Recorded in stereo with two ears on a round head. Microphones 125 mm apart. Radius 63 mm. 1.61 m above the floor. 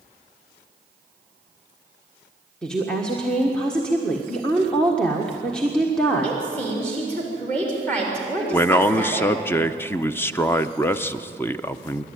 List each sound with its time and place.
2.6 s a woman speaking: 5° left (ahead or behind), 1.4 m
6.2 s a woman speaking: 10° left (ahead or behind), 3.5 m
8.5 s a man speaking: 20° left (ahead or behind), 0.6 m